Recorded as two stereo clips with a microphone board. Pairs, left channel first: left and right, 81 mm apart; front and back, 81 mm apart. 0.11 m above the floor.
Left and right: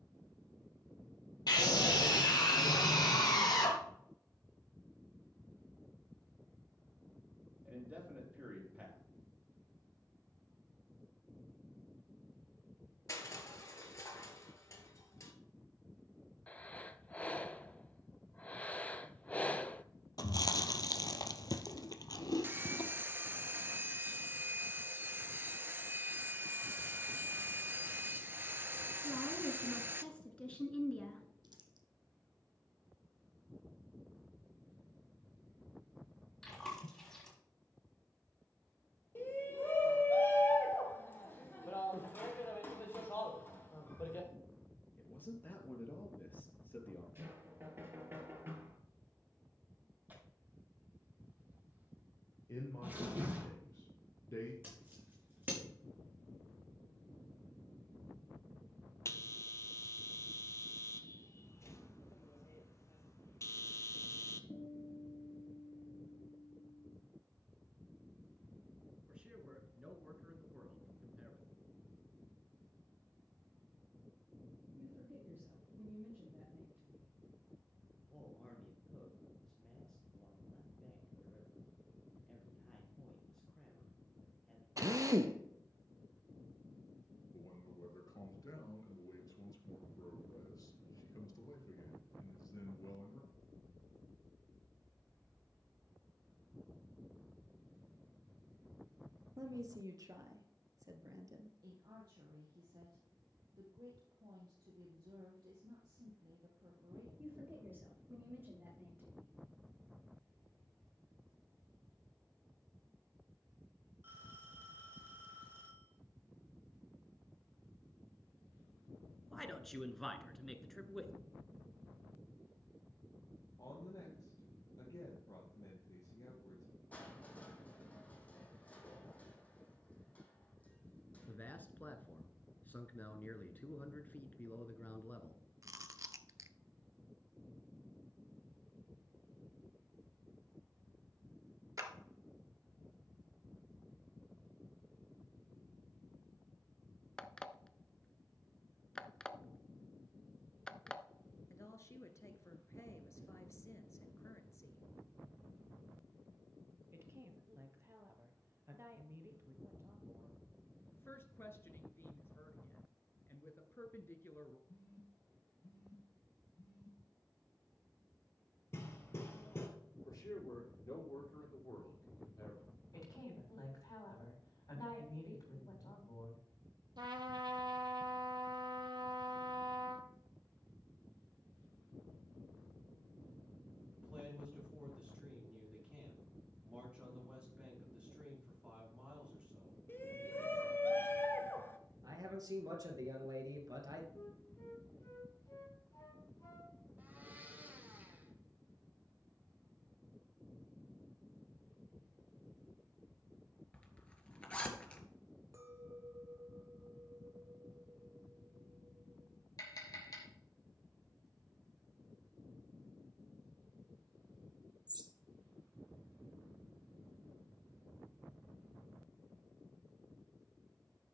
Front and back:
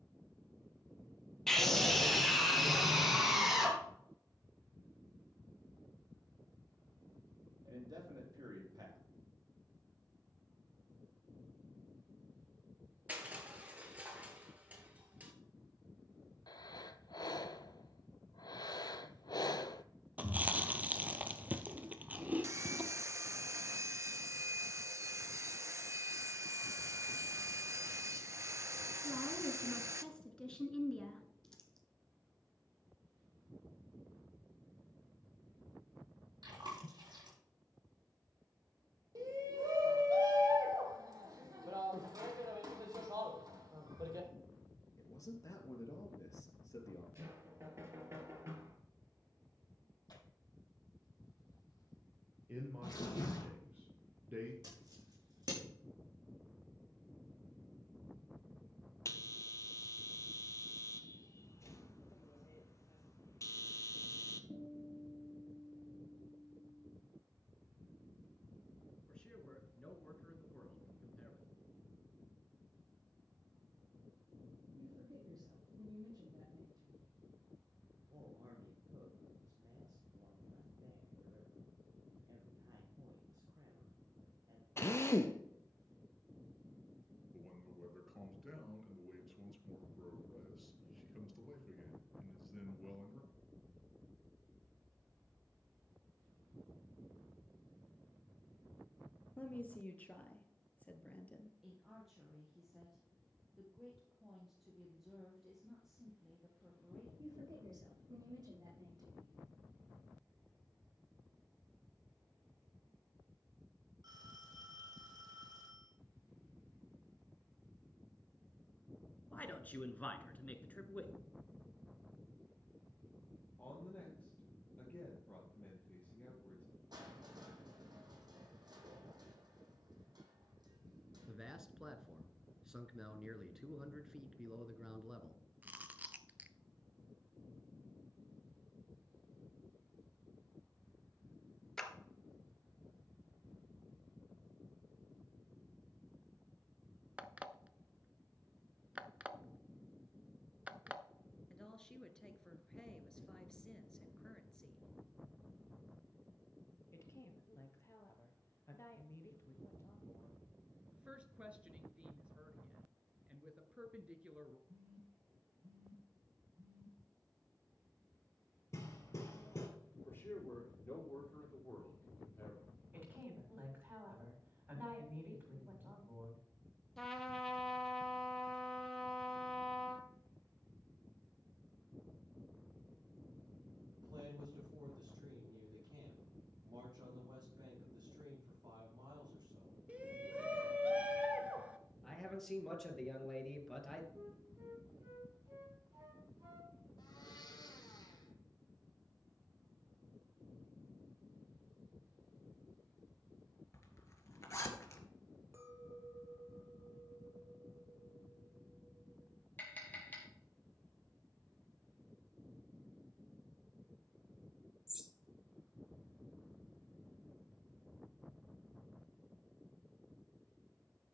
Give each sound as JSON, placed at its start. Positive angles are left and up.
{"t": 1.5, "sound": "a scream", "azimuth_deg": 85, "distance_m": 3.0}
{"t": 7.7, "sound": "a man speaking", "azimuth_deg": -160, "distance_m": 4.5}
{"t": 13.1, "sound": "crushing", "azimuth_deg": 115, "distance_m": 2.0}
{"t": 16.5, "sound": "breathing", "azimuth_deg": 20, "distance_m": 0.5}
{"t": 20.2, "sound": "chewing", "azimuth_deg": 115, "distance_m": 0.9}
{"t": 22.4, "sound": "sawing", "azimuth_deg": -145, "distance_m": 0.5}
{"t": 29.0, "sound": "a woman speaking", "azimuth_deg": 55, "distance_m": 1.3}
{"t": 31.4, "sound": "crumpling", "azimuth_deg": -80, "distance_m": 1.7}
{"t": 36.4, "sound": "chewing", "azimuth_deg": 175, "distance_m": 6.5}
{"t": 39.1, "sound": "a shout", "azimuth_deg": 150, "distance_m": 3.0}
{"t": 45.0, "sound": "a man speaking", "azimuth_deg": 30, "distance_m": 3.0}
{"t": 47.1, "sound": "knocking", "azimuth_deg": -140, "distance_m": 2.0}
{"t": 50.1, "sound": "tearing paper", "azimuth_deg": -25, "distance_m": 3.0}
{"t": 52.5, "sound": "a man speaking", "azimuth_deg": 125, "distance_m": 1.9}
{"t": 54.6, "sound": "scissors", "azimuth_deg": -155, "distance_m": 6.5}
{"t": 59.0, "sound": "a bell", "azimuth_deg": 45, "distance_m": 0.9}
{"t": 64.5, "sound": "a guitar", "azimuth_deg": 110, "distance_m": 1.9}
{"t": 69.1, "sound": "a man speaking", "azimuth_deg": -45, "distance_m": 1.7}
{"t": 74.8, "sound": "a woman speaking", "azimuth_deg": -155, "distance_m": 5.0}
{"t": 78.0, "sound": "a man speaking", "azimuth_deg": 170, "distance_m": 2.5}
{"t": 84.8, "sound": "a drill", "azimuth_deg": -55, "distance_m": 1.2}
{"t": 87.3, "sound": "a man speaking", "azimuth_deg": 90, "distance_m": 2.0}
{"t": 93.3, "sound": "an explosion", "azimuth_deg": 75, "distance_m": 2.0}
{"t": 99.4, "sound": "a woman speaking", "azimuth_deg": -65, "distance_m": 2.0}
{"t": 101.6, "sound": "a woman speaking", "azimuth_deg": -95, "distance_m": 3.0}
{"t": 107.2, "sound": "a woman speaking", "azimuth_deg": -150, "distance_m": 6.5}
{"t": 114.0, "sound": "a phone ringing", "azimuth_deg": -150, "distance_m": 3.5}
{"t": 119.3, "sound": "a man speaking", "azimuth_deg": 10, "distance_m": 1.2}
{"t": 123.6, "sound": "a woman speaking", "azimuth_deg": 65, "distance_m": 3.0}
{"t": 126.9, "sound": "crushing", "azimuth_deg": 160, "distance_m": 2.0}
{"t": 131.3, "sound": "a man speaking", "azimuth_deg": 110, "distance_m": 1.1}
{"t": 135.6, "sound": "chewing", "azimuth_deg": -115, "distance_m": 0.7}
{"t": 141.8, "sound": "a clap", "azimuth_deg": -80, "distance_m": 1.8}
{"t": 147.2, "sound": "an alarm clock", "azimuth_deg": 145, "distance_m": 0.6}
{"t": 151.5, "sound": "a woman speaking", "azimuth_deg": 75, "distance_m": 1.4}
{"t": 156.9, "sound": "a woman speaking", "azimuth_deg": -45, "distance_m": 2.0}
{"t": 160.9, "sound": "a woman speaking", "azimuth_deg": 120, "distance_m": 1.3}
{"t": 164.7, "sound": "a phone buzzing", "azimuth_deg": 135, "distance_m": 5.5}
{"t": 168.7, "sound": "hammering", "azimuth_deg": 40, "distance_m": 2.0}
{"t": 170.1, "sound": "a man speaking", "azimuth_deg": 60, "distance_m": 5.0}
{"t": 172.9, "sound": "a woman speaking", "azimuth_deg": 120, "distance_m": 7.5}
{"t": 177.0, "sound": "a trumpet", "azimuth_deg": -85, "distance_m": 1.3}
{"t": 183.9, "sound": "a man speaking", "azimuth_deg": -165, "distance_m": 6.0}
{"t": 189.9, "sound": "a shout", "azimuth_deg": 125, "distance_m": 1.4}
{"t": 192.0, "sound": "a man speaking", "azimuth_deg": -85, "distance_m": 2.5}
{"t": 194.1, "sound": "a flute", "azimuth_deg": 135, "distance_m": 6.5}
{"t": 197.0, "sound": "a blender", "azimuth_deg": -25, "distance_m": 1.7}
{"t": 203.7, "sound": "a zipper", "azimuth_deg": 25, "distance_m": 2.0}
{"t": 205.5, "sound": "a clink", "azimuth_deg": -130, "distance_m": 2.5}
{"t": 209.6, "sound": "tapping", "azimuth_deg": 65, "distance_m": 3.5}
{"t": 214.9, "sound": "a bird", "azimuth_deg": -95, "distance_m": 0.9}